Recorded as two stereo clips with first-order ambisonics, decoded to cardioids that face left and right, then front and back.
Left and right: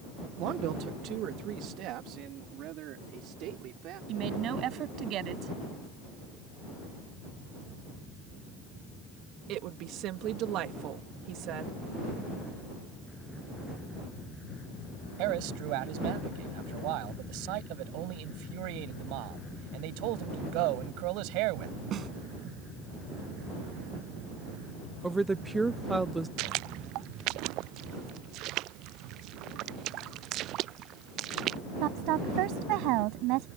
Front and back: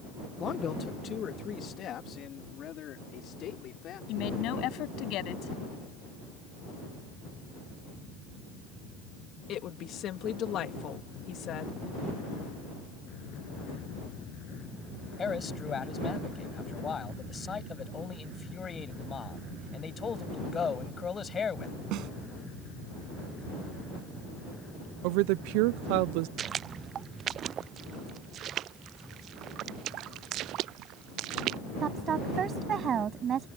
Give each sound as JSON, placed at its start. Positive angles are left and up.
{"t": 0.4, "sound": "a man speaking", "azimuth_deg": -60}
{"t": 4.1, "sound": "a woman speaking", "azimuth_deg": -40}
{"t": 9.5, "sound": "a woman speaking", "azimuth_deg": -50}
{"t": 15.2, "sound": "a man speaking", "azimuth_deg": -70}
{"t": 21.9, "sound": "a snare drum", "azimuth_deg": -145}
{"t": 25.0, "sound": "a woman speaking", "azimuth_deg": -170}
{"t": 26.4, "sound": "footsteps", "azimuth_deg": -120}
{"t": 31.8, "sound": "a woman speaking", "azimuth_deg": -120}